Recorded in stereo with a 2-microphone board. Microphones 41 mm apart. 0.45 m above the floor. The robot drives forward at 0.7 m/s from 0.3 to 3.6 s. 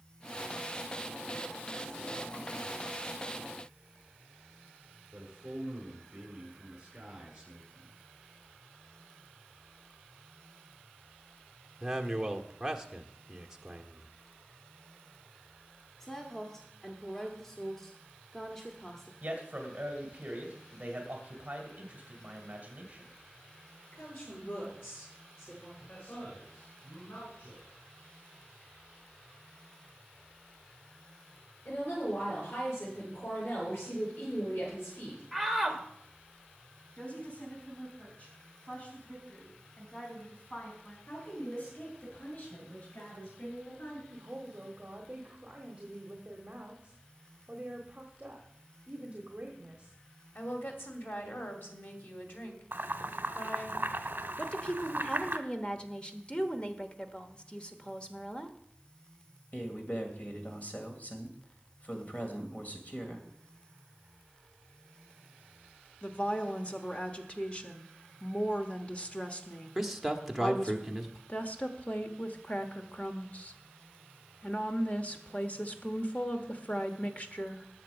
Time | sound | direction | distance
5.1 | a man speaking | 25° right (ahead or behind) | 5.5 m
11.8 | a man speaking | 15° right (ahead or behind) | 1.1 m
16.0 | a woman speaking | 10° left (ahead or behind) | 1.3 m
19.2 | a man speaking | 40° right (ahead or behind) | 2 m
23.9 | a woman speaking | 80° left | 9 m
25.8 | a man speaking | 65° left (ahead or behind) | 6.5 m
31.6 | a woman speaking | 75° left (ahead or behind) | 8.5 m
35.3 | a shout | 5° left (ahead or behind) | 1.6 m
37.0 | a woman speaking | 30° left (ahead or behind) | 4.5 m
41.1 | a woman speaking | 60° left (ahead or behind) | 9 m
44.1 | a woman speaking | 30° right (ahead or behind) | 1.6 m
50.4 | a woman speaking | 60° left (ahead or behind) | 2.5 m
52.7 | boiling | 60° right (ahead or behind) | 1.0 m
54.4 | a woman speaking | 25° left (ahead or behind) | 1.2 m
59.5 | a man speaking | 40° left (ahead or behind) | 2 m
66.0 | a woman speaking | 30° left (ahead or behind) | 1.0 m
69.8 | a man speaking | 5° right (ahead or behind) | 1.1 m
71.3 | a woman speaking | 35° left (ahead or behind) | 1.1 m